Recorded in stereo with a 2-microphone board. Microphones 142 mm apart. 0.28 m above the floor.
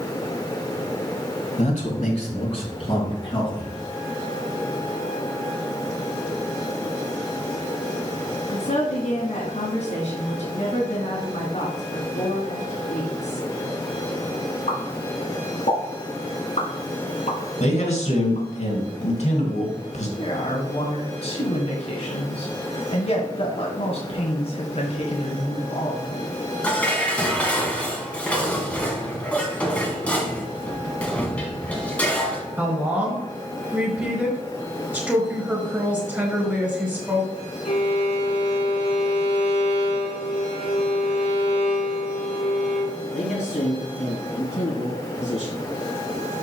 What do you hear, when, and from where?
1.6 s a man speaking: 55° left (ahead or behind), 3.5 m; by 3.7 s 35° left (ahead or behind), 5 m
8.5 s a woman speaking: 55° left (ahead or behind), 2 m
14.7 s a pop: 55° left (ahead or behind), 2.5 m
17.6 s a man speaking: 55° left (ahead or behind), 3 m
20.2 s a man speaking: 45° left (ahead or behind), 1.8 m
26.6 s dishes clattering: 10° left (ahead or behind), 1.9 m
32.6 s a woman speaking: 15° right (ahead or behind), 4 m
37.6 s a violin: 55° left (ahead or behind), 3.5 m
43.1 s a man speaking: 55° left (ahead or behind), 4 m